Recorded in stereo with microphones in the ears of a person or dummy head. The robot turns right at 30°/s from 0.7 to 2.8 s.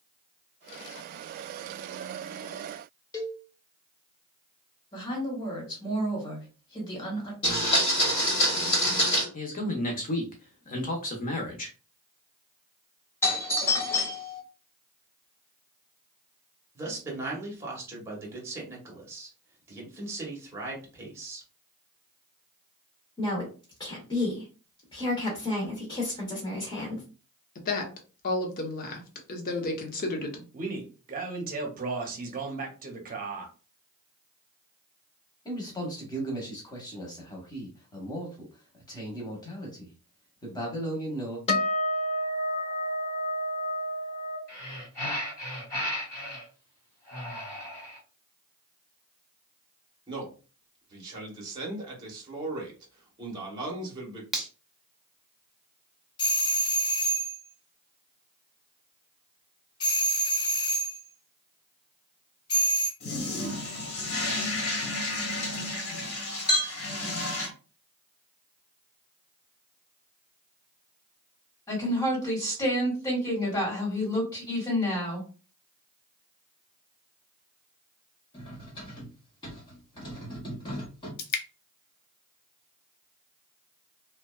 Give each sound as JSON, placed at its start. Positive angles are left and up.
{"t": 3.1, "sound": "a cowbell", "side_deg": 20, "distance_m": 0.6}
{"t": 4.9, "sound": "a woman speaking", "side_deg": 25, "distance_m": 1.6}
{"t": 7.4, "sound": "a blender", "side_deg": 25, "distance_m": 1.4}
{"t": 9.3, "sound": "a man speaking", "side_deg": 40, "distance_m": 0.7}
{"t": 13.2, "sound": "a doorbell", "side_deg": 15, "distance_m": 0.7}
{"t": 16.8, "sound": "a man speaking", "side_deg": -15, "distance_m": 1.2}
{"t": 23.2, "sound": "a woman speaking", "side_deg": 25, "distance_m": 0.7}
{"t": 27.6, "sound": "a woman speaking", "side_deg": 50, "distance_m": 0.8}
{"t": 30.5, "sound": "a man speaking", "side_deg": -35, "distance_m": 0.7}
{"t": 35.5, "sound": "a man speaking", "side_deg": 20, "distance_m": 0.8}
{"t": 41.5, "sound": "a guitar", "side_deg": 35, "distance_m": 1.1}
{"t": 44.5, "sound": "breathing", "side_deg": 20, "distance_m": 1.8}
{"t": 50.1, "sound": "a man speaking", "side_deg": -25, "distance_m": 1.2}
{"t": 54.3, "sound": "a finger snap", "side_deg": 0, "distance_m": 0.5}
{"t": 56.2, "sound": "a doorbell", "side_deg": 25, "distance_m": 0.5}
{"t": 63.0, "sound": "a toilet flushing", "side_deg": 70, "distance_m": 1.3}
{"t": 66.5, "sound": "a clink", "side_deg": 20, "distance_m": 1.5}
{"t": 71.7, "sound": "a woman speaking", "side_deg": 20, "distance_m": 1.7}
{"t": 78.3, "sound": "cutlery clinking", "side_deg": 20, "distance_m": 1.4}
{"t": 81.2, "sound": "dripping", "side_deg": 55, "distance_m": 0.5}